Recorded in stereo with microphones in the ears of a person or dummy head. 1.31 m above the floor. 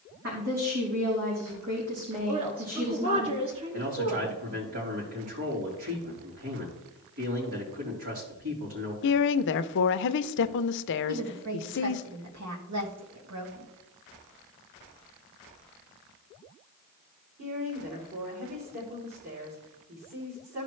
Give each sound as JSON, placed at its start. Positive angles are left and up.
{"t": 0.2, "sound": "a woman speaking", "side_deg": -80, "distance_m": 3.5}
{"t": 2.3, "sound": "a woman speaking", "side_deg": -35, "distance_m": 2.5}
{"t": 3.7, "sound": "a man speaking", "side_deg": -70, "distance_m": 4.0}
{"t": 9.0, "sound": "a woman speaking", "side_deg": 60, "distance_m": 0.5}
{"t": 11.1, "sound": "a woman speaking", "side_deg": -85, "distance_m": 2.0}
{"t": 17.4, "sound": "a woman speaking", "side_deg": -45, "distance_m": 3.5}